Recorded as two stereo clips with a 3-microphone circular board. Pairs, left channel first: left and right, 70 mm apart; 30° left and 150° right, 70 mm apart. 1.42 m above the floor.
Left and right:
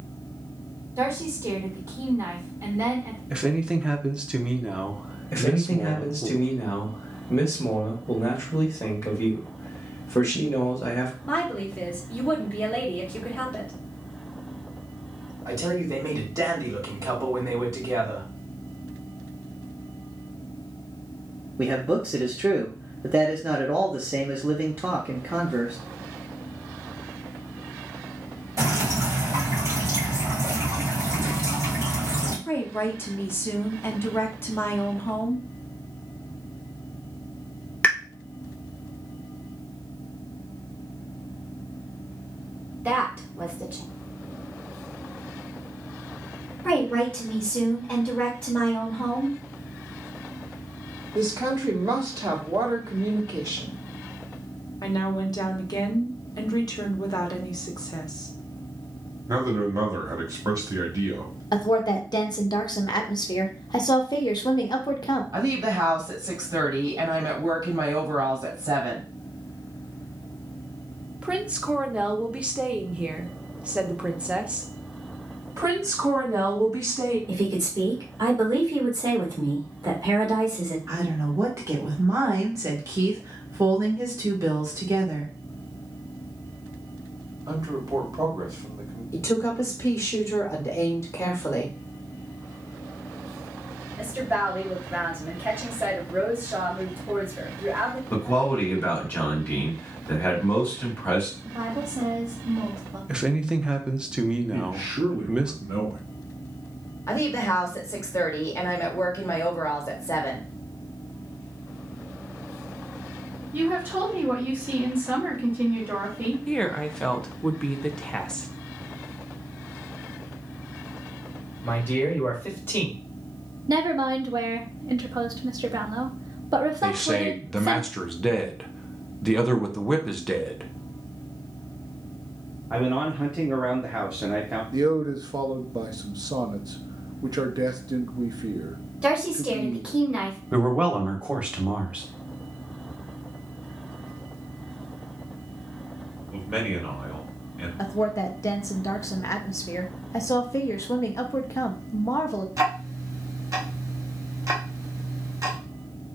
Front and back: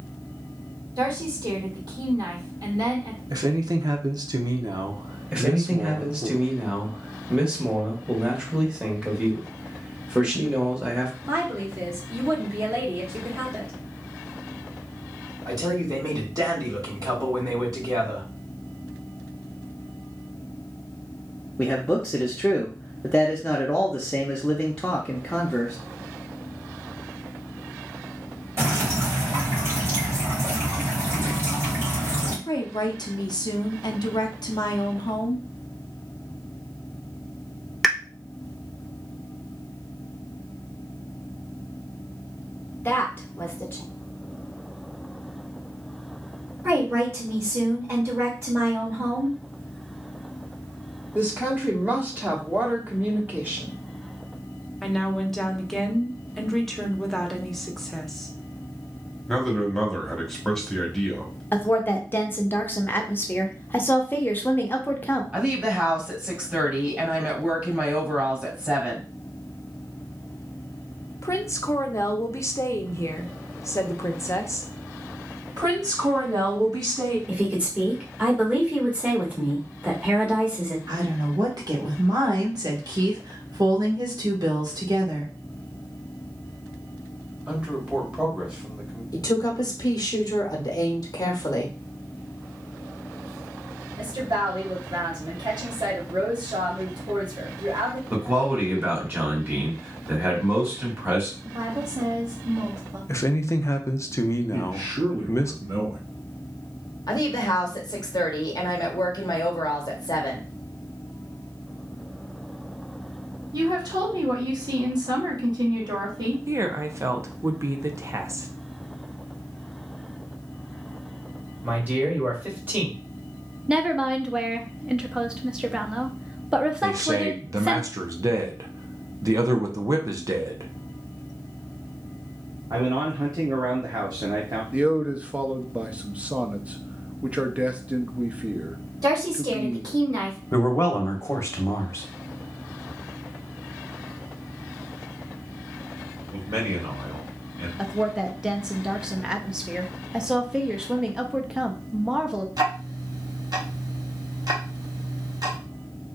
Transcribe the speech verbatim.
Darcy stared at the keen knife and then at the... If anything happens to me now... If anything happens to me now, Miss Mora will naturally think of you, for she knows I have... My belief is you wouldn't be a lady if you could help it. I tell you, they made a dandy-looking couple when they were together. We have books, it is true, but that is not at all the same as living talk and converse. Pray write to me soon and direct to my own home. That was the check. Pray write to me soon and direct to my own home. This country must have water communication. I now went down again and returned without any success. Now that another had expressed the idea. Athwart that dense and darksome atmosphere, I saw a figure swimming upward come. I leave the house at six thirty and I'm at work in my overalls at seven. Prince Coronel will be staying here, said the princess. Prince Coronel will be staying. If he could speak, I believe he would say with me that paradise is a... I don't know what to get with mine, said Keith, folding his two bills together. I'm to report progress from the... He took up his pea shooter and aimed carefully. Mister Bowley looked round him and catching sight of Rose Shaw moved towards her. Throughout the... the quality about John Dean that had most impressed... The Bible says multiple. If anything happens to me now, surely Miss knowing. I leave the house at six thirty and I'm at work in my overalls at seven. You have told me what you see in summer, continued Dorothy. Here, I felt, would be the test. My dear, you are fifteen. Never mind where, interposed Mister Brownlow, but reflect... They say the master is dead. The other with the whip is dead. I went on hunting around the house and I found... The ode is followed by some sonnets, which are destined, we fear. Darcy stared at the keen knife. We were well on our course to Mars. With many an isle, and... Athwart that dense and darksome atmosphere, I saw a figure swimming upward come, marvel...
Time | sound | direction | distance
1.0 | a woman speaking | 135° right | 2.0 m
3.3 | a man speaking | 165° right | 0.7 m
5.3 | a man speaking | 135° left | 1.2 m
11.2 | a woman speaking | 160° left | 1.3 m
15.4 | a man speaking | 125° right | 2 m
21.6 | a man speaking | 40° right | 0.5 m
28.6 | dripping | 105° right | 2.0 m
32.5 | a woman speaking | 35° left | 0.7 m
37.8 | a pop | 120° left | 0.6 m
42.9 | a woman speaking | 35° right | 0.7 m
46.6 | a woman speaking | 160° left | 1.1 m
51.1 | a woman speaking | 85° right | 1.3 m
54.8 | a woman speaking | 115° left | 0.8 m
59.3 | a man speaking | 55° right | 1.2 m
61.5 | a woman speaking | 90° left | 0.7 m
65.3 | a woman speaking | 85° right | 2.5 m
71.2 | a woman speaking | 15° right | 0.6 m
75.6 | a woman speaking | 130° right | 2.5 m
77.3 | a woman speaking | 80° right | 1.4 m
80.9 | a woman speaking | 130° right | 1.4 m
87.5 | a man speaking | 80° right | 1.8 m
89.1 | a woman speaking | 45° left | 1.0 m
94.0 | a woman speaking | 150° right | 1.2 m
98.1 | a man speaking | 150° left | 1.6 m
101.5 | a woman speaking | 125° right | 0.8 m
103.1 | a man speaking | 15° right | 0.5 m
104.5 | a man speaking | 115° right | 1.8 m
107.1 | a woman speaking | 45° left | 1.0 m
113.5 | a woman speaking | 150° right | 1.1 m
116.5 | a woman speaking | 170° left | 0.6 m
121.6 | a man speaking | 150° left | 1.5 m
123.7 | a woman speaking | 70° right | 0.6 m
126.8 | a man speaking | straight behind | 0.6 m
132.7 | a man speaking | 160° right | 0.7 m
134.7 | a man speaking | 80° right | 0.6 m
139.0 | a woman speaking | 165° right | 1.5 m
140.5 | a man speaking | 20° right | 0.8 m
146.3 | a man speaking | 165° right | 1.1 m
147.8 | a woman speaking | 130° left | 0.6 m
152.6 | ticking | 130° right | 0.8 m